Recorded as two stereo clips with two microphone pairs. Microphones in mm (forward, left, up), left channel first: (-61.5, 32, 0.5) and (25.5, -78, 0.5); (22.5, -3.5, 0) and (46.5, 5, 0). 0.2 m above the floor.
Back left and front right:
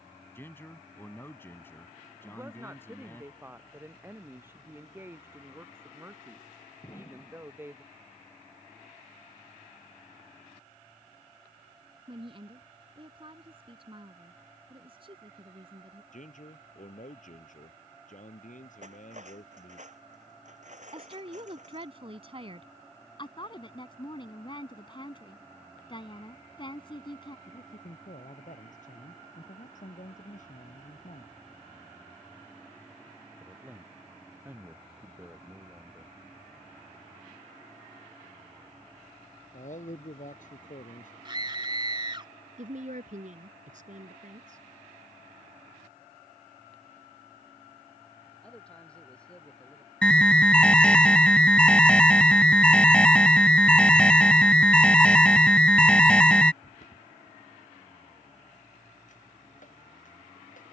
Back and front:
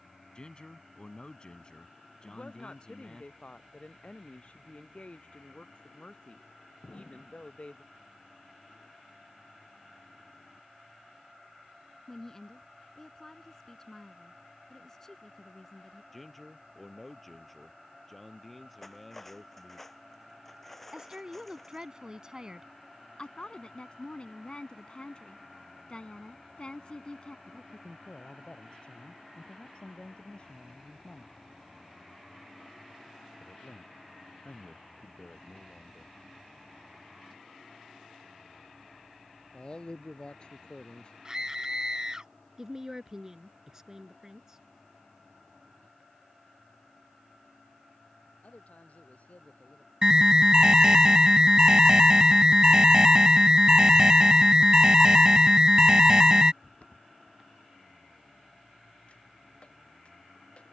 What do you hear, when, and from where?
0.3 s a man speaking: 170° right
2.2 s a woman speaking: 125° right
6.8 s an explosion: 170° right
12.1 s a woman speaking: 95° right
16.1 s a man speaking: 110° left
18.8 s cutlery clinking: 85° right
20.9 s a woman speaking: 30° right
23.2 s a woman speaking: 165° left
27.5 s a man speaking: 150° left
33.4 s a man speaking: 130° right
39.5 s a man speaking: 145° left
41.2 s a scream: 25° right
42.6 s a woman speaking: 50° right
48.4 s a man speaking: 150° right
50.0 s an alarm: 50° left
56.6 s footsteps: 165° left; by 60.6 s 150° left